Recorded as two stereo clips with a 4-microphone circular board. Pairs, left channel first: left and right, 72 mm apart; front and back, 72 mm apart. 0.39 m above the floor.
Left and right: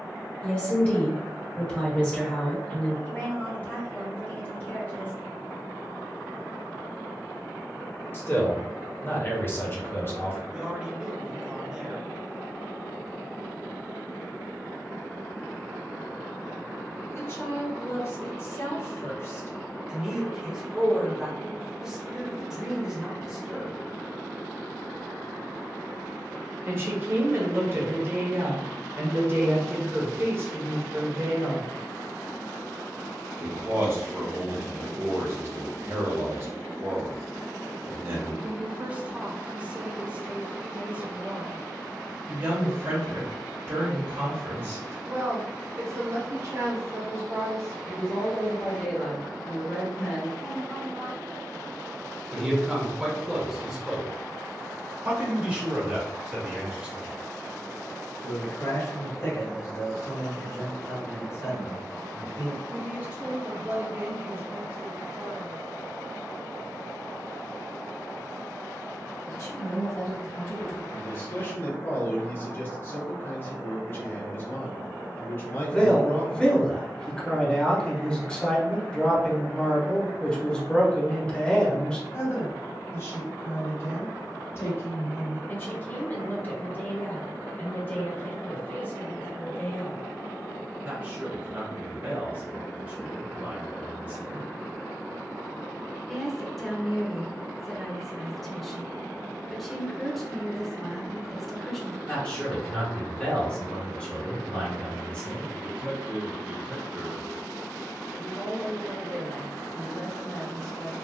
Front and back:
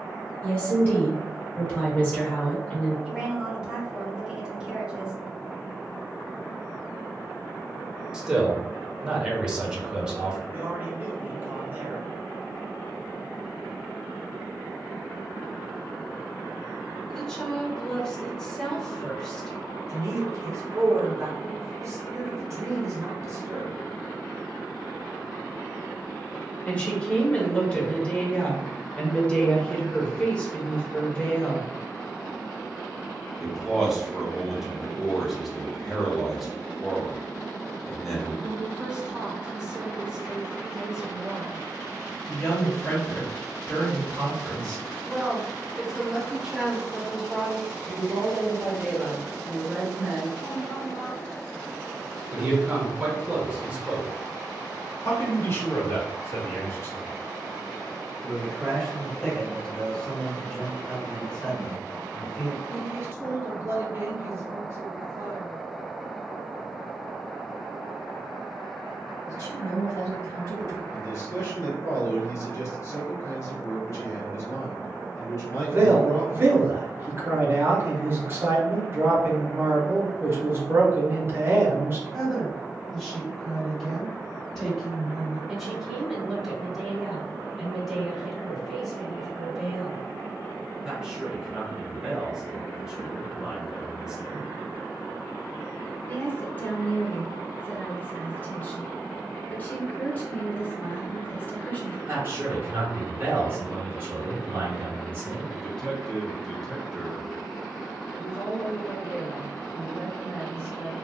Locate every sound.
0.4 s a woman speaking: 40° left, 1.3 m
3.0 s a woman speaking: 115° left, 1.4 m
8.1 s a man speaking: 110° left, 0.9 m
10.5 s a man speaking: 160° right, 1.0 m
17.1 s a woman speaking: 75° left, 1.0 m
19.9 s a man speaking: 170° right, 1.1 m
26.7 s a woman speaking: 65° right, 0.9 m
33.4 s a man speaking: 90° right, 1.1 m
38.4 s a woman speaking: 125° right, 0.8 m
42.3 s a woman speaking: 55° right, 1.7 m
45.0 s a woman speaking: 100° right, 1.0 m
47.9 s a woman speaking: 150° left, 1.1 m
50.4 s a woman speaking: 20° right, 1.2 m
52.3 s a man speaking: 165° right, 1.0 m
55.0 s a man speaking: 25° right, 1.3 m
58.2 s a man speaking: 75° left, 1.3 m
62.7 s a woman speaking: 150° right, 1.2 m
69.3 s a woman speaking: 30° left, 1.7 m
70.9 s a man speaking: 40° left, 1.6 m
75.6 s a man speaking: 160° left, 1.0 m
82.1 s a woman speaking: 85° left, 1.6 m
85.5 s a woman speaking: 95° left, 1.2 m
90.8 s a man speaking: 115° right, 0.9 m
96.1 s a woman speaking: 5° left, 0.8 m
102.1 s a man speaking: 150° left, 1.3 m
105.5 s a man speaking: 70° right, 0.8 m
108.1 s a woman speaking: 35° left, 1.1 m